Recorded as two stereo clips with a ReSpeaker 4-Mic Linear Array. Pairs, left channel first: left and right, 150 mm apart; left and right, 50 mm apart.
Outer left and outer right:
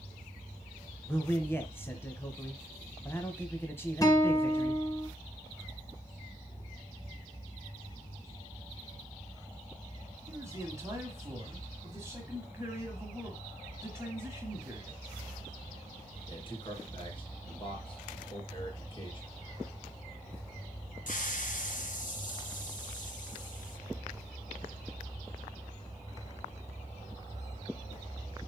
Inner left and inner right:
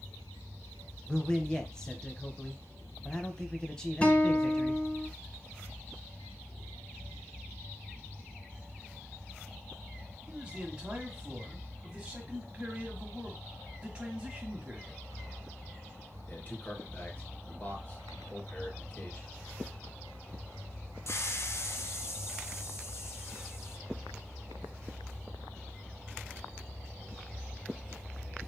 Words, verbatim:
We'll win yet, said Dick hopefully, but I don't think we can achieve any big victory. Here's the entire floor of the second period of the world, the transition period. Yeah, two carpet bags, a box, a whole parrot, and a cage.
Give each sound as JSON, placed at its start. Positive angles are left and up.
{"t": 1.1, "sound": "a man speaking", "side_deg": 15, "distance_m": 1.0}
{"t": 4.0, "sound": "a guitar", "side_deg": 25, "distance_m": 1.2}
{"t": 10.3, "sound": "a man speaking", "side_deg": -20, "distance_m": 1.7}
{"t": 16.3, "sound": "a man speaking", "side_deg": 35, "distance_m": 3.0}
{"t": 21.1, "sound": "a hiss", "side_deg": 60, "distance_m": 1.1}